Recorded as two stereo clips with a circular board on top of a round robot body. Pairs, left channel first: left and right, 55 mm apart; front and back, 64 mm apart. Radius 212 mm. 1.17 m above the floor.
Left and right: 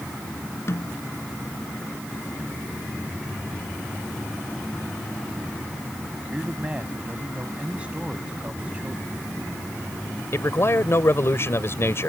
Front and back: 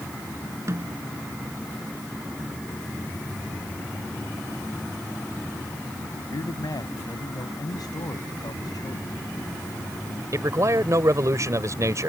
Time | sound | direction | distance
0.7 | a snare drum | 130° left | ?
6.3 | a man speaking | 20° right | ?
10.3 | a man speaking | 135° left | ?